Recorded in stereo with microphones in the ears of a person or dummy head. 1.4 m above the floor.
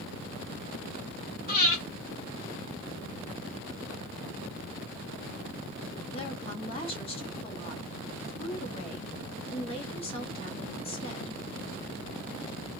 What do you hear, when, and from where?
1.5 s breathing: 40° left (ahead or behind), 1.3 m
6.1 s a woman speaking: 25° left (ahead or behind), 1.3 m